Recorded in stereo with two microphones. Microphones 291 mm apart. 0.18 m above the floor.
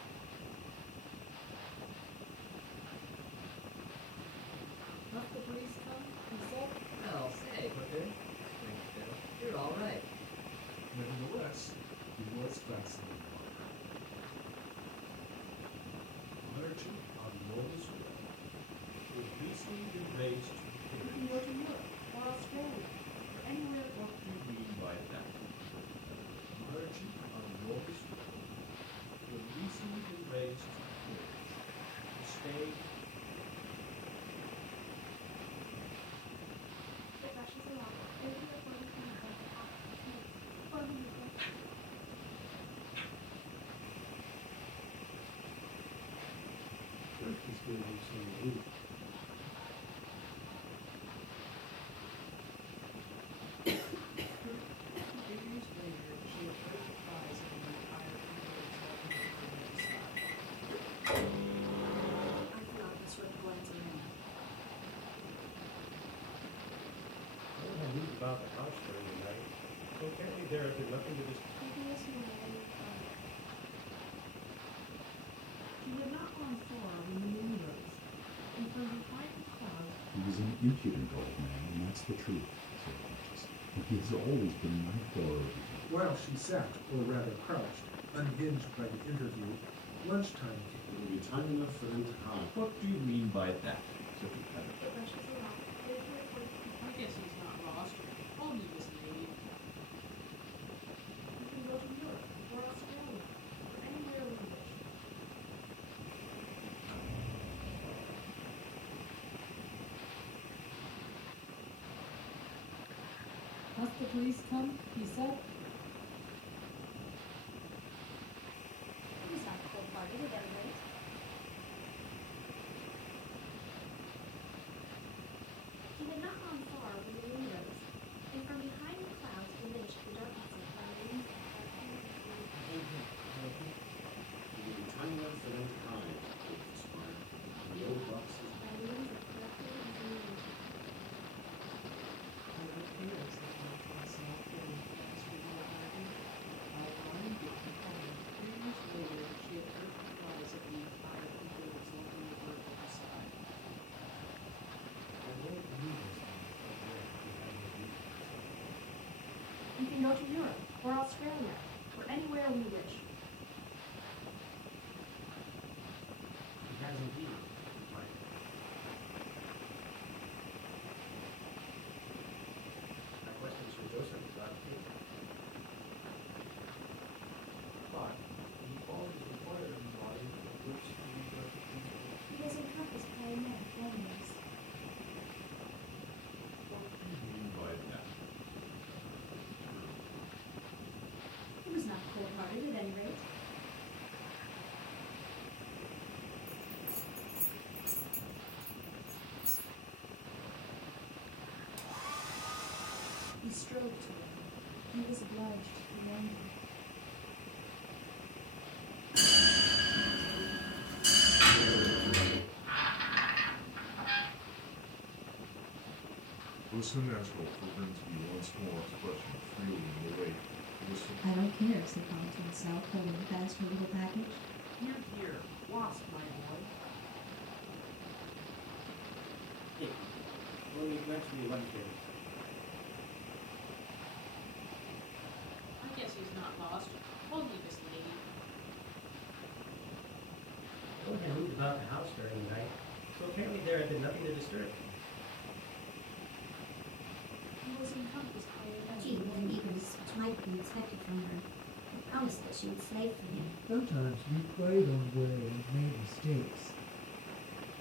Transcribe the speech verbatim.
Must the police come? He said. Well, say, Hooker. Thanks, Bill. You're all right. Nevertheless, he was fascinated by her. Marching on Noah's way, was recently been raised to Northern Europe or Australia or anywhere. What do you mean by that? Marching on Noah's way, was recently been raised to stay. He's going to do something. Two years later, she had heard the cries of an entire people I forgot this red blood's in him. I don't have news about the house during the night. So apparently there had been nothing to this. He had not gone far when the moon rose, and from behind the clouds... He was an impudent old man, and that's the truth, said the Duchess. But he has always been my door over here. While she sat, or rather crouched, unhinged by the interview, lunchtime came. It will be time enough for them to come. What do you mean by that? said the Padre. I guess he's not lost. All he was lady. You can go to Europe, or Australia, or anywhere we wish. Must the police come? He said. It was not cold-hearted at any rate. He had not gone far when the moon rose, and from behind the clouds diminished the darkness of the moon's It will be time enough for them to hide, quoth the squire, and the old boxes. By means of collecting information. I would appear as if I to myself in as we were hiding. I wanted to be home. Three years later, she had heard the cries of the entire people that was looking over at the side. I won't leave this one, but where? You can go to Europe, or Australia, or anywhere we wish. He has indeed. Joseph is not here. But he always required a body of which to be perfectly. He is encompassed by a man of loneliness. What do you mean by that? He was not cold-hearted at any rate. He strove to live. He was obliged to be lonely. It was so natural for him to be once more expressing freely in the way. I don't care, said Tom to himself, holding fast her little package. Here, here, Wasp, my boy. Hey, we'll be glad to be one here. I guess he's not lost. We'll leave this lady. No one had moved about the house during the night, so apparently there had been nothing to disturb him. He was encompassed by a She was eagerness which might be expected from her. He promised that she would slave for him. Sometimes we played on way and made mistakes.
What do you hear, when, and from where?
5.1 s a man speaking: 35° right (ahead or behind), 1.9 m
6.9 s a man speaking: 5° right (ahead or behind), 2 m
10.9 s a man speaking: 20° left (ahead or behind), 1.1 m
16.4 s a man speaking: 20° right (ahead or behind), 1.2 m
21.0 s a woman speaking: 25° left (ahead or behind), 1.2 m
24.0 s a man speaking: 55° right (ahead or behind), 1.9 m
26.5 s a man speaking: 15° left (ahead or behind), 1.3 m
37.2 s a woman speaking: 10° right (ahead or behind), 1.3 m
41.4 s a whoosh: 35° right (ahead or behind), 2 m
47.2 s a man speaking: centre (ahead or behind), 1.7 m
53.6 s a cough: 30° right (ahead or behind), 2 m
55.3 s a woman speaking: centre (ahead or behind), 1.2 m
59.1 s a microwave: 10° right (ahead or behind), 1.1 m
62.5 s a woman speaking: 20° right (ahead or behind), 1.4 m
67.6 s a man speaking: 30° right (ahead or behind), 2 m
71.5 s a woman speaking: 50° right (ahead or behind), 2 m
75.8 s a woman speaking: 20° left (ahead or behind), 1.4 m
80.1 s a man speaking: 30° left (ahead or behind), 1.3 m
85.9 s a man speaking: 40° right (ahead or behind), 1.4 m
90.9 s a man speaking: 30° right (ahead or behind), 1.8 m
92.5 s a man speaking: 5° right (ahead or behind), 2 m
94.8 s a woman speaking: centre (ahead or behind), 1.4 m
96.8 s a woman speaking: 10° left (ahead or behind), 1.5 m
101.4 s a woman speaking: 40° right (ahead or behind), 2 m
106.9 s a squeak: 25° right (ahead or behind), 0.7 m
113.8 s a man speaking: 20° left (ahead or behind), 1.1 m
119.2 s a woman speaking: 15° left (ahead or behind), 1.2 m
126.0 s a woman speaking: 5° left (ahead or behind), 1.3 m
130.7 s a woman speaking: 35° right (ahead or behind), 2 m
132.5 s a man speaking: 25° left (ahead or behind), 1.2 m
134.6 s a man speaking: 25° right (ahead or behind), 1.4 m
138.6 s a woman speaking: 40° right (ahead or behind), 1.7 m
142.6 s a woman speaking: 25° left (ahead or behind), 1.2 m
148.4 s a woman speaking: 25° right (ahead or behind), 1.5 m
155.2 s a man speaking: 25° right (ahead or behind), 1.7 m
159.8 s a woman speaking: 5° right (ahead or behind), 1.0 m
166.7 s a man speaking: 5° right (ahead or behind), 1.4 m
173.2 s a man speaking: 45° right (ahead or behind), 1.7 m
177.9 s a man speaking: 15° right (ahead or behind), 1.9 m
182.3 s a woman speaking: 50° right (ahead or behind), 2.0 m
186.7 s a man speaking: 50° right (ahead or behind), 2 m
191.7 s a woman speaking: 40° right (ahead or behind), 1.3 m
196.5 s a bell: 35° right (ahead or behind), 1.2 m
201.8 s a hair dryer: 15° right (ahead or behind), 0.6 m
203.4 s a woman speaking: 50° right (ahead or behind), 1.7 m
209.1 s a bell: 55° right (ahead or behind), 0.7 m
211.4 s a squeak: 50° right (ahead or behind), 0.5 m
216.7 s a man speaking: centre (ahead or behind), 1.3 m
221.2 s a woman speaking: centre (ahead or behind), 2 m
224.8 s a woman speaking: 15° left (ahead or behind), 1.0 m
229.8 s a man speaking: 20° right (ahead or behind), 1.9 m
235.8 s a woman speaking: 15° right (ahead or behind), 1.3 m
241.0 s a man speaking: 40° right (ahead or behind), 2 m
247.6 s a woman speaking: 5° right (ahead or behind), 1.2 m
249.0 s a woman speaking: 50° right (ahead or behind), 1.9 m
253.7 s a woman speaking: 30° left (ahead or behind), 1.3 m